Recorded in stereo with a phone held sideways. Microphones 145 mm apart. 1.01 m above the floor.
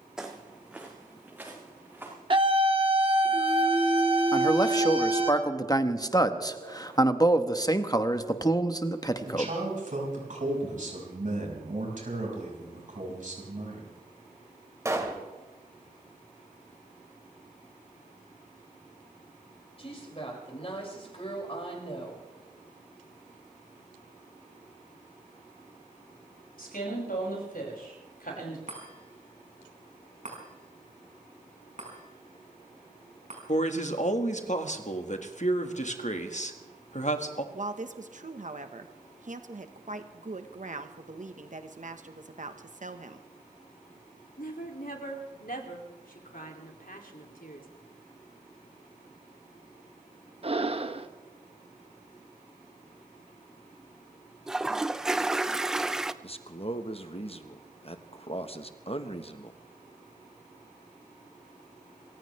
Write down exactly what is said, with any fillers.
On her left shoulder sparkled the diamond studs, on a bow of the same color as the plumes and the petticoat. The child felt the coldness of men more terribly than the coldness of night. She's about the nicest girl I know. Skin and bone of fish, cut into... For it is always possible that fear of disgrace, perhaps... While this was true, however, Hansel had quite good ground for believing that his master was about to sell him. Never, never, never, she cried in a passion of tears. This globe is reasonable. That cross is unreasonable.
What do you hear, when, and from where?
0.2 s footsteps: 5° right (ahead or behind), 2.5 m; by 2.1 s 15° right (ahead or behind), 5.5 m
2.3 s a scream: 35° right (ahead or behind), 2.0 m
4.3 s a man speaking: 25° left (ahead or behind), 1.1 m
9.2 s a man speaking: 60° right (ahead or behind), 5.5 m
14.8 s a pop: 20° right (ahead or behind), 2.5 m
19.8 s a woman speaking: 40° left (ahead or behind), 6 m
26.6 s a woman speaking: 80° left, 6.5 m
28.7 s a chime: 60° right (ahead or behind), 5.5 m
33.5 s a man speaking: 55° left (ahead or behind), 1.6 m
37.5 s a woman speaking: 60° right (ahead or behind), 1.1 m
44.4 s a woman speaking: 70° left (ahead or behind), 2.5 m
50.4 s breathing: 40° right (ahead or behind), 0.9 m
54.5 s a toilet flushing: 5° right (ahead or behind), 0.6 m
56.2 s a man speaking: 40° left (ahead or behind), 1.1 m